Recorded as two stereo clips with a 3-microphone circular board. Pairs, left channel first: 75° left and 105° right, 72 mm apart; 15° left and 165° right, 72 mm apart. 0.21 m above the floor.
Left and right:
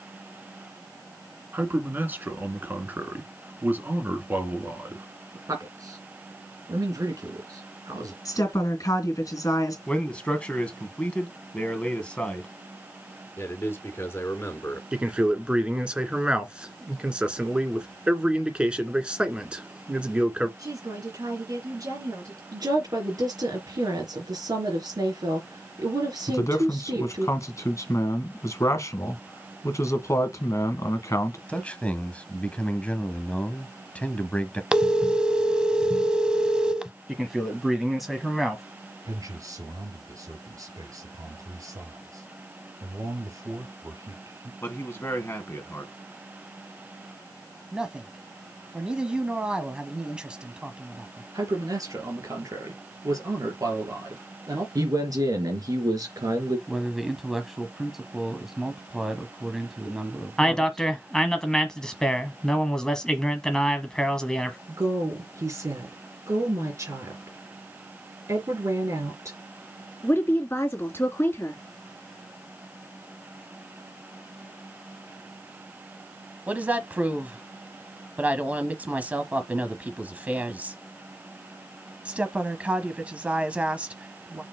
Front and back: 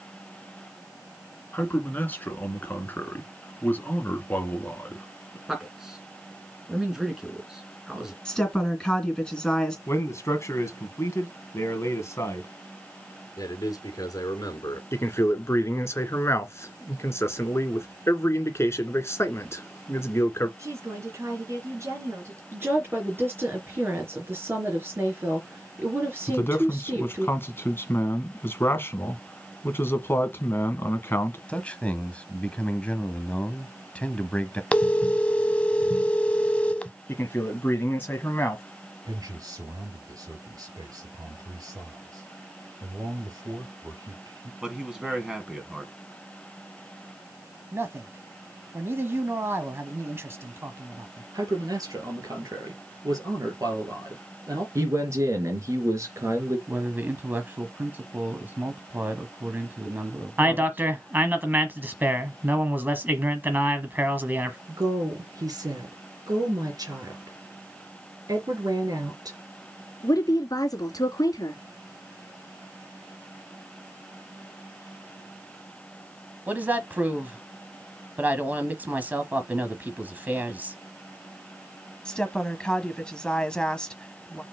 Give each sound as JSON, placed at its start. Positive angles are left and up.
{"t": 1.5, "sound": "a man speaking", "azimuth_deg": -45, "distance_m": 2.0}
{"t": 5.5, "sound": "a man speaking", "azimuth_deg": -85, "distance_m": 3.0}
{"t": 8.2, "sound": "a woman speaking", "azimuth_deg": 90, "distance_m": 3.0}
{"t": 9.9, "sound": "a man speaking", "azimuth_deg": 10, "distance_m": 2.0}
{"t": 13.4, "sound": "a man speaking", "azimuth_deg": 20, "distance_m": 3.0}
{"t": 14.9, "sound": "a man speaking", "azimuth_deg": -30, "distance_m": 2.0}
{"t": 20.6, "sound": "a woman speaking", "azimuth_deg": -125, "distance_m": 3.0}
{"t": 22.5, "sound": "a woman speaking", "azimuth_deg": -110, "distance_m": 3.5}
{"t": 26.3, "sound": "a man speaking", "azimuth_deg": 60, "distance_m": 1.6}
{"t": 31.5, "sound": "a man speaking", "azimuth_deg": 45, "distance_m": 1.0}
{"t": 34.7, "sound": "a phone ringing", "azimuth_deg": -35, "distance_m": 0.7}
{"t": 37.1, "sound": "a man speaking", "azimuth_deg": -15, "distance_m": 1.3}
{"t": 39.0, "sound": "a man speaking", "azimuth_deg": -140, "distance_m": 4.0}
{"t": 44.6, "sound": "a man speaking", "azimuth_deg": 115, "distance_m": 2.0}
{"t": 47.7, "sound": "a man speaking", "azimuth_deg": -175, "distance_m": 1.2}
{"t": 51.3, "sound": "a man speaking", "azimuth_deg": -140, "distance_m": 3.5}
{"t": 54.8, "sound": "a man speaking", "azimuth_deg": -125, "distance_m": 3.5}
{"t": 56.7, "sound": "a man speaking", "azimuth_deg": 175, "distance_m": 1.1}
{"t": 60.4, "sound": "a man speaking", "azimuth_deg": 150, "distance_m": 1.2}
{"t": 64.7, "sound": "a woman speaking", "azimuth_deg": -140, "distance_m": 3.5}
{"t": 70.0, "sound": "a woman speaking", "azimuth_deg": 20, "distance_m": 2.5}
{"t": 76.5, "sound": "a woman speaking", "azimuth_deg": -140, "distance_m": 1.1}
{"t": 82.0, "sound": "a woman speaking", "azimuth_deg": -50, "distance_m": 1.1}